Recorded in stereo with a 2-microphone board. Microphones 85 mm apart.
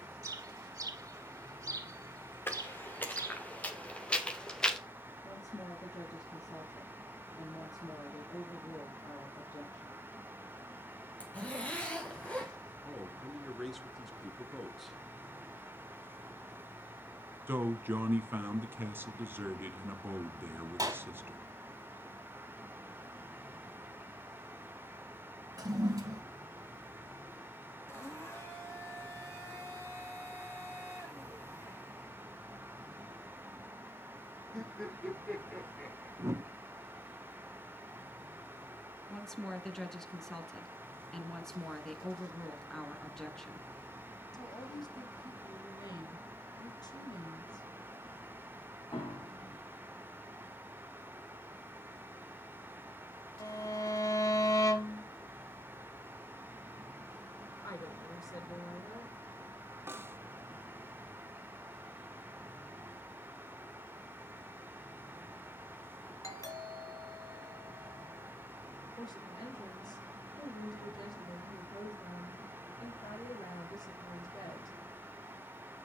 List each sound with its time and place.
0.2 s a bird: 40° right (ahead or behind), 2.5 m
2.5 s footsteps: 25° left (ahead or behind), 3 m; by 4.8 s 5° left (ahead or behind), 2 m
5.2 s a woman speaking: 45° left (ahead or behind), 2.5 m
11.2 s a zipper: 15° left (ahead or behind), 3 m
12.8 s a man speaking: centre (ahead or behind), 1.4 m
17.5 s a man speaking: 25° right (ahead or behind), 1.2 m
20.8 s a clap: 45° right (ahead or behind), 2.5 m
25.6 s a toilet flushing: 45° right (ahead or behind), 1.9 m
27.9 s a blender: 30° left (ahead or behind), 4.5 m
34.5 s laughter: 5° left (ahead or behind), 3 m
36.2 s a whoosh: 35° right (ahead or behind), 0.6 m
39.1 s a woman speaking: 5° left (ahead or behind), 1.8 m
44.3 s a woman speaking: 55° left (ahead or behind), 3 m
48.9 s a piano: 75° left (ahead or behind), 4.5 m
53.4 s a violin: 45° left (ahead or behind), 0.9 m
57.6 s a woman speaking: 40° left (ahead or behind), 2.5 m
59.9 s a snare drum: 25° right (ahead or behind), 0.6 m
66.2 s a doorbell: 45° left (ahead or behind), 3 m
69.0 s a woman speaking: 55° left (ahead or behind), 7 m